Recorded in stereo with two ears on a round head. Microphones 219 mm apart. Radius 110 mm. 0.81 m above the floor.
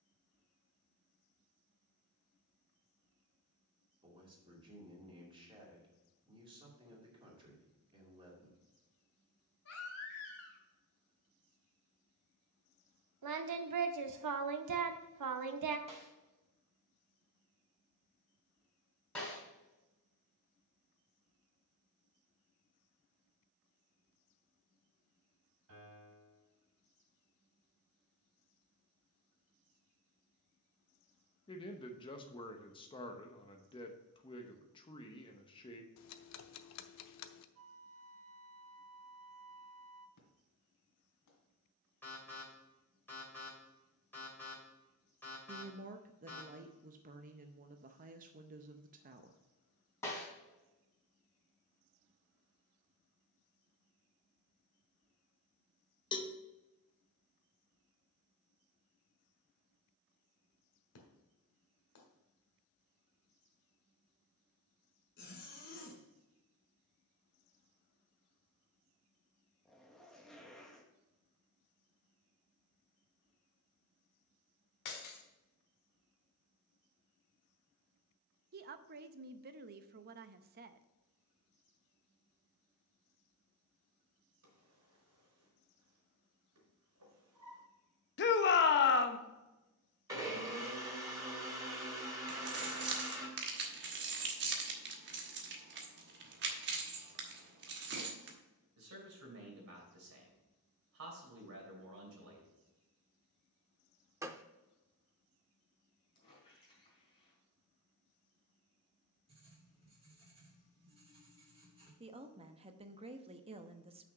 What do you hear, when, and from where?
4.0 s a man speaking: 20° right (ahead or behind), 2.5 m
9.7 s a baby crying: 60° left (ahead or behind), 2.5 m
13.2 s singing: 85° right, 0.8 m
15.9 s a snare drum: 25° right (ahead or behind), 1.8 m
19.1 s a snare drum: 5° left (ahead or behind), 4 m
25.7 s a piano: 70° right (ahead or behind), 4 m
31.5 s a man speaking: 20° left (ahead or behind), 0.8 m
36.0 s ticking: 70° left (ahead or behind), 0.6 m
37.5 s a flute: 65° right (ahead or behind), 1.1 m
40.2 s an explosion: 75° left (ahead or behind), 2 m
42.0 s an alarm: 10° left (ahead or behind), 3 m
45.5 s a woman speaking: 35° right (ahead or behind), 0.5 m
50.0 s a snare drum: 10° left (ahead or behind), 3 m
56.1 s a cowbell: 20° left (ahead or behind), 0.7 m
61.0 s an explosion: 65° left (ahead or behind), 1.6 m
65.2 s a zipper: 40° left (ahead or behind), 2.5 m
69.7 s a zipper: centre (ahead or behind), 1.0 m
74.8 s breaking glass: 80° left, 1.5 m
78.5 s a woman speaking: 40° right (ahead or behind), 0.6 m
84.4 s a drawer: 70° right (ahead or behind), 4 m
88.2 s a shout: 45° left (ahead or behind), 0.7 m
90.1 s a blender: 15° right (ahead or behind), 2.5 m
92.3 s keys jangling: 45° right (ahead or behind), 1.3 m
98.8 s a man speaking: 60° right (ahead or behind), 3 m
104.2 s a gunshot: 10° right (ahead or behind), 0.5 m
106.2 s a squeak: 20° left (ahead or behind), 3.5 m
109.3 s writing: 25° right (ahead or behind), 2.5 m
112.0 s a woman speaking: 25° right (ahead or behind), 0.7 m